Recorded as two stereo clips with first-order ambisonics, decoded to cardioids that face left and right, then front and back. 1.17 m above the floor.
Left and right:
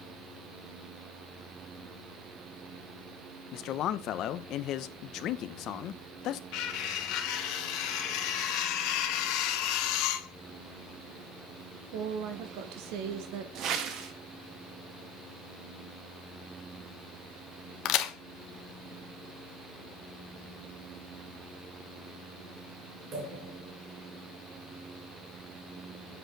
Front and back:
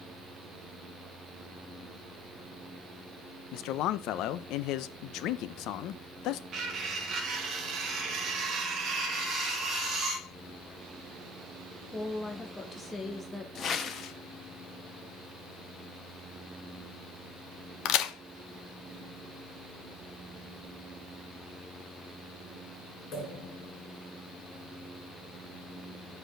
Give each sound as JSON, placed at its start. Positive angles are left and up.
{"t": 3.5, "sound": "a man speaking", "azimuth_deg": 40, "distance_m": 0.7}
{"t": 6.5, "sound": "cutlery clinking", "azimuth_deg": 120, "distance_m": 1.7}
{"t": 11.9, "sound": "a woman speaking", "azimuth_deg": -85, "distance_m": 1.0}
{"t": 13.6, "sound": "a whoosh", "azimuth_deg": -60, "distance_m": 0.8}
{"t": 17.9, "sound": "a crack", "azimuth_deg": 40, "distance_m": 1.0}
{"t": 23.1, "sound": "a pop", "azimuth_deg": -50, "distance_m": 3.5}